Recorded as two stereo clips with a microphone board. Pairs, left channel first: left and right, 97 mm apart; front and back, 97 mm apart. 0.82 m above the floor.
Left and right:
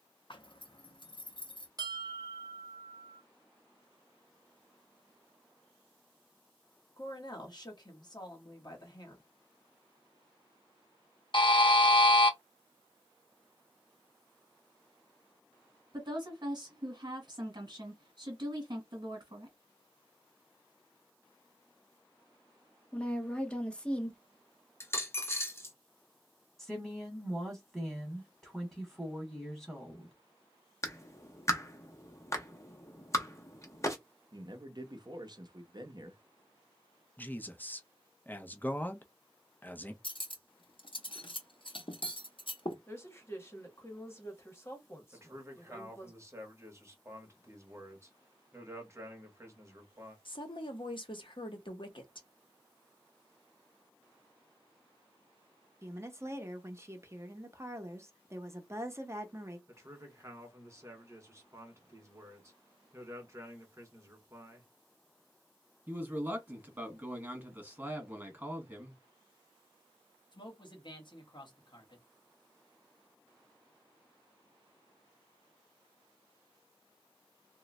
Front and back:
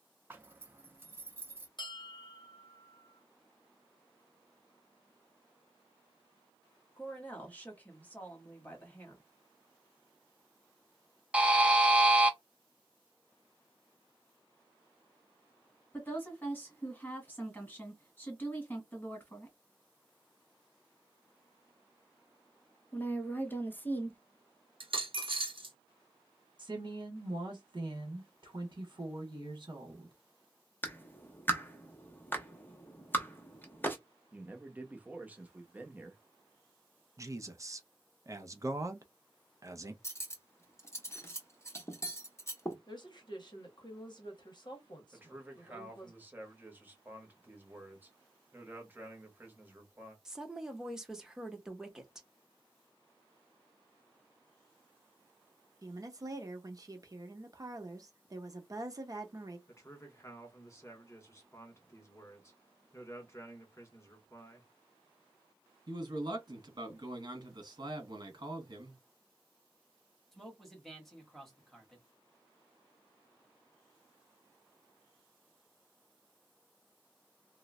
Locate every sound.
0.3 s a zipper: 115° left, 0.7 m
1.8 s a bell: 35° right, 0.7 m
7.0 s a woman speaking: 70° left, 1.1 m
11.3 s a buzzer: 105° left, 0.6 m
15.9 s a woman speaking: 65° right, 1.4 m
22.9 s a woman speaking: 30° left, 0.7 m
24.8 s a dropped coin: 155° left, 0.7 m
26.6 s a woman speaking: 175° right, 1.2 m
30.8 s a clap: 55° left, 0.8 m
34.3 s a man speaking: 110° right, 0.7 m
37.2 s a man speaking: 150° left, 0.5 m
40.0 s cutlery clinking: 60° left, 0.7 m
42.9 s a woman speaking: 30° left, 1.2 m
45.1 s a man speaking: 125° right, 1.1 m
50.2 s a woman speaking: 95° left, 0.9 m
55.8 s a woman speaking: 145° right, 0.8 m
59.7 s a man speaking: 45° right, 1.3 m
65.9 s a man speaking: 155° right, 1.4 m
70.3 s a man speaking: 85° left, 1.1 m